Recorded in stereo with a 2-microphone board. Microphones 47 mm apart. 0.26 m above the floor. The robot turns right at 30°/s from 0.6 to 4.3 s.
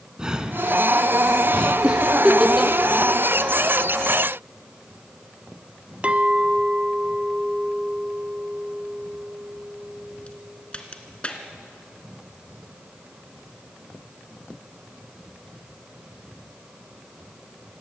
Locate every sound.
0.2 s breathing: 15° right (ahead or behind), 1.5 m; by 1.7 s 15° left (ahead or behind), 1.5 m
1.8 s a giggle: 30° right (ahead or behind), 3 m; by 2.7 s 5° right (ahead or behind), 3 m
6.0 s a clink: 25° right (ahead or behind), 1.0 m
10.3 s a crack: 25° left (ahead or behind), 2 m